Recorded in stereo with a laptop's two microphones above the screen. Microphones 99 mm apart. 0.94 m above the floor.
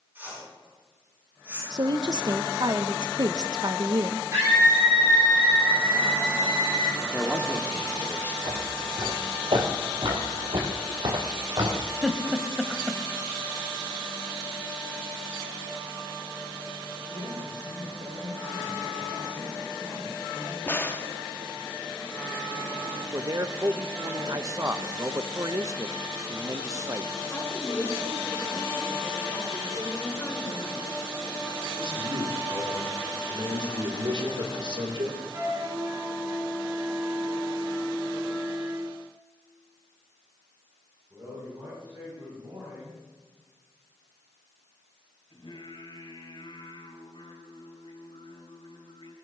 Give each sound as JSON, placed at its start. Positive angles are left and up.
{"t": 0.1, "sound": "a whoosh", "side_deg": -20, "distance_m": 5.5}
{"t": 1.7, "sound": "a woman speaking", "side_deg": -45, "distance_m": 0.7}
{"t": 4.3, "sound": "a scream", "side_deg": -40, "distance_m": 2.5}
{"t": 7.0, "sound": "a man speaking", "side_deg": -15, "distance_m": 2.0}
{"t": 8.4, "sound": "footsteps", "side_deg": -45, "distance_m": 1.9}
{"t": 12.0, "sound": "a giggle", "side_deg": -5, "distance_m": 1.1}
{"t": 17.1, "sound": "a man speaking", "side_deg": -55, "distance_m": 7.0}
{"t": 20.6, "sound": "a crack", "side_deg": 20, "distance_m": 0.9}
{"t": 23.1, "sound": "a man speaking", "side_deg": -35, "distance_m": 0.6}
{"t": 27.3, "sound": "a woman speaking", "side_deg": 20, "distance_m": 4.0}
{"t": 31.8, "sound": "a man speaking", "side_deg": -65, "distance_m": 3.0}
{"t": 35.3, "sound": "a flute", "side_deg": -35, "distance_m": 3.0}
{"t": 41.1, "sound": "a man speaking", "side_deg": -40, "distance_m": 8.0}
{"t": 45.3, "sound": "singing", "side_deg": 70, "distance_m": 4.5}